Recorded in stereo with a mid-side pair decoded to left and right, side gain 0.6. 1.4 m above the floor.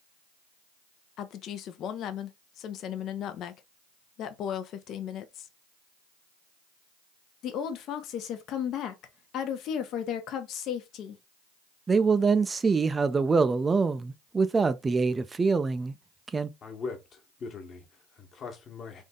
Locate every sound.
1.2 s a woman speaking: 55° left, 0.8 m
7.4 s a woman speaking: 60° left, 1.1 m
11.9 s a man speaking: 25° right, 0.5 m
16.6 s a man speaking: 40° left, 1.4 m